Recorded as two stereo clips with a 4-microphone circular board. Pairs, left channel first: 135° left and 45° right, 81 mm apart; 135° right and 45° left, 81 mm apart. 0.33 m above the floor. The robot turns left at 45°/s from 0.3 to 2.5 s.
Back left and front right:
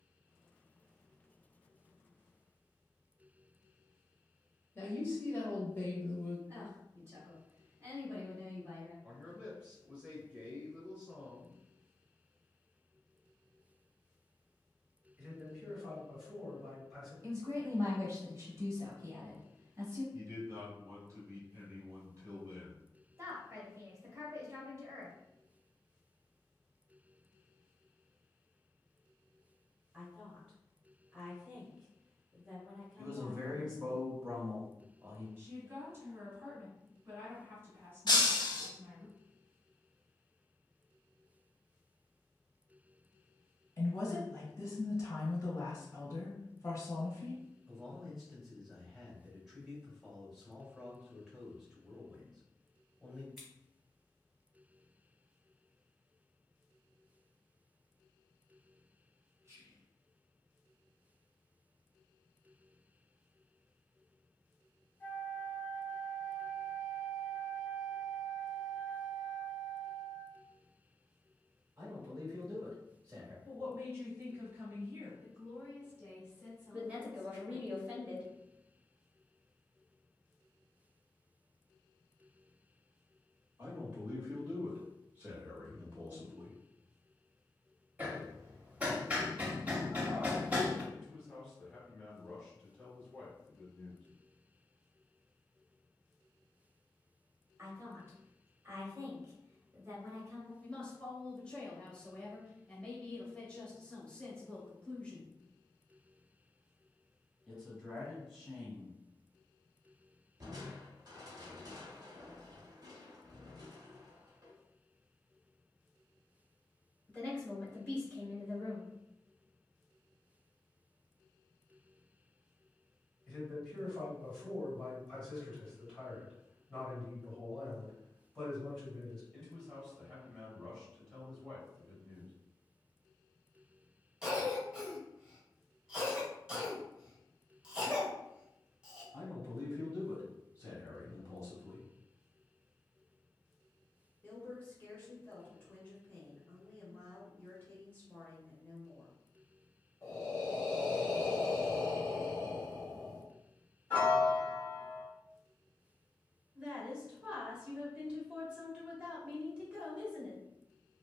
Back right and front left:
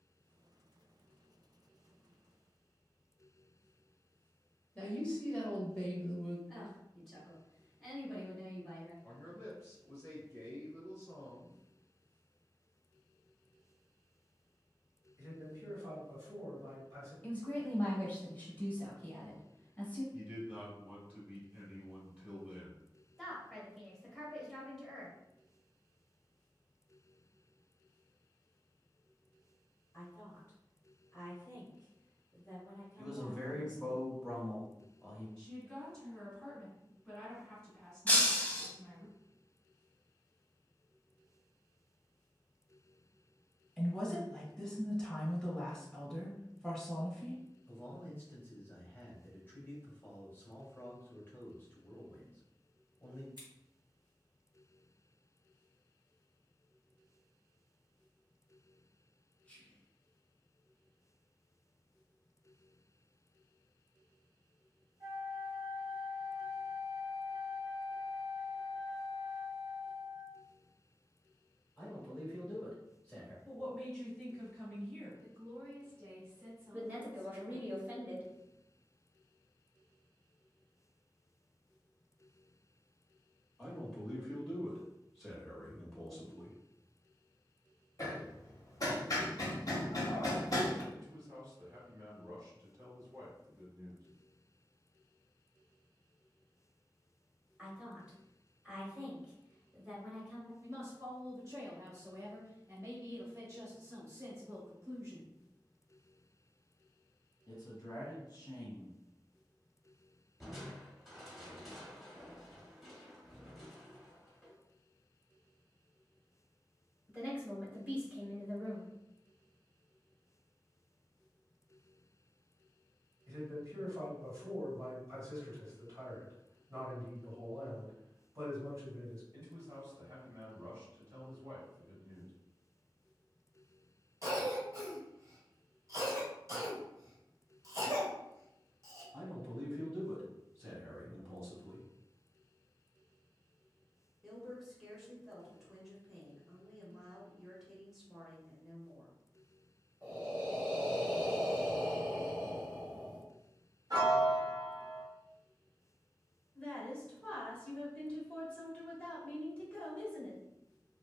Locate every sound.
4.8 s a woman speaking: 165° left, 0.9 m
6.5 s a woman speaking: 50° right, 1.5 m
9.0 s a man speaking: 115° right, 1.3 m
15.2 s a man speaking: 45° left, 1.8 m
17.2 s a woman speaking: 75° right, 1.1 m
20.1 s a man speaking: 25° right, 1.4 m
23.2 s a woman speaking: 45° right, 1.1 m
29.9 s a woman speaking: 120° right, 1.5 m
33.0 s a man speaking: 30° right, 0.9 m
35.4 s a woman speaking: 60° right, 1.6 m
38.1 s breaking glass: 155° left, 0.5 m
43.8 s a woman speaking: 145° left, 1.1 m
47.7 s a man speaking: 115° right, 1.5 m
53.4 s scissors: 40° left, 1.4 m
59.4 s whispering: 65° right, 1.1 m
65.0 s a flute: 80° left, 1.2 m
71.8 s a man speaking: 65° right, 1.0 m
73.5 s a woman speaking: 60° right, 1.5 m
75.2 s a woman speaking: 90° left, 1.5 m
76.7 s a woman speaking: straight ahead, 1.0 m
83.6 s a man speaking: 50° right, 0.8 m
88.0 s hammering: 110° right, 0.7 m
90.9 s a man speaking: 65° left, 1.8 m
97.6 s a woman speaking: 25° right, 1.2 m
100.6 s a woman speaking: 65° left, 1.2 m
107.5 s a man speaking: 125° right, 1.3 m
110.4 s crushing: 45° right, 0.9 m
117.1 s a woman speaking: 85° left, 1.5 m
123.3 s a man speaking: 55° left, 2.0 m
129.3 s a man speaking: 50° left, 1.8 m
134.2 s a cough: 25° left, 1.2 m
139.1 s a man speaking: 95° left, 1.7 m
144.2 s a woman speaking: 130° left, 0.9 m
150.0 s breathing: 105° left, 0.9 m
153.9 s a piano: 65° left, 1.1 m
156.6 s a woman speaking: 90° right, 0.9 m